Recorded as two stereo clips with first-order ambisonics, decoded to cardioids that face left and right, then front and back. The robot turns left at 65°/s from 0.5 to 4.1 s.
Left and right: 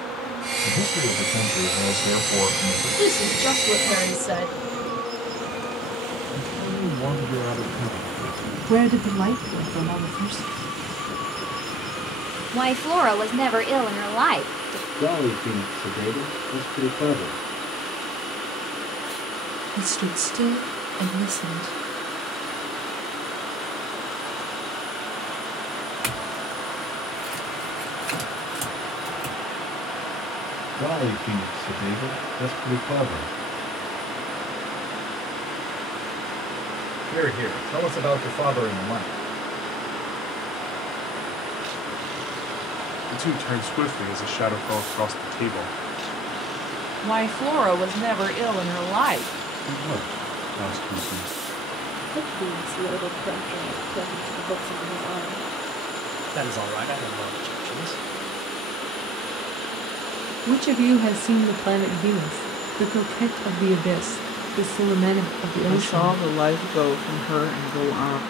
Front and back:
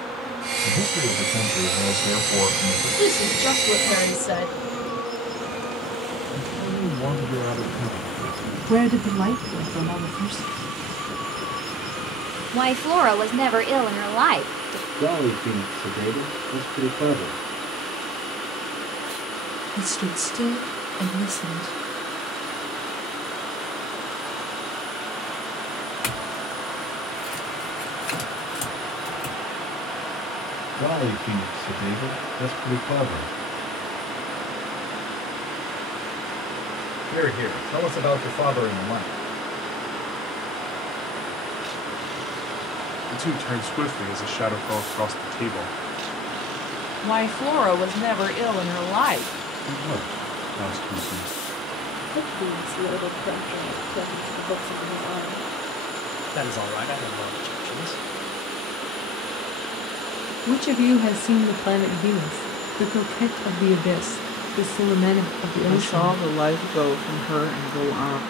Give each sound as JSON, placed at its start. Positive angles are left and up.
{"t": 0.6, "sound": "a man speaking", "azimuth_deg": 140, "distance_m": 1.2}
{"t": 3.0, "sound": "a woman speaking", "azimuth_deg": 60, "distance_m": 1.0}
{"t": 6.3, "sound": "a man speaking", "azimuth_deg": -35, "distance_m": 1.4}
{"t": 8.7, "sound": "a woman speaking", "azimuth_deg": -100, "distance_m": 1.0}
{"t": 12.5, "sound": "a woman speaking", "azimuth_deg": -165, "distance_m": 0.5}
{"t": 15.0, "sound": "a man speaking", "azimuth_deg": 125, "distance_m": 0.7}
{"t": 19.8, "sound": "a woman speaking", "azimuth_deg": -85, "distance_m": 0.9}
{"t": 26.0, "sound": "a clink", "azimuth_deg": -30, "distance_m": 1.4}
{"t": 30.8, "sound": "a man speaking", "azimuth_deg": -5, "distance_m": 1.4}
{"t": 37.1, "sound": "a man speaking", "azimuth_deg": -20, "distance_m": 1.5}
{"t": 43.1, "sound": "a man speaking", "azimuth_deg": 65, "distance_m": 0.7}
{"t": 47.0, "sound": "a woman speaking", "azimuth_deg": -30, "distance_m": 0.6}
{"t": 49.7, "sound": "a man speaking", "azimuth_deg": -40, "distance_m": 0.6}
{"t": 52.1, "sound": "a woman speaking", "azimuth_deg": -25, "distance_m": 1.1}
{"t": 56.4, "sound": "a man speaking", "azimuth_deg": -40, "distance_m": 0.6}
{"t": 60.5, "sound": "a woman speaking", "azimuth_deg": -40, "distance_m": 0.7}
{"t": 65.7, "sound": "a woman speaking", "azimuth_deg": 55, "distance_m": 0.5}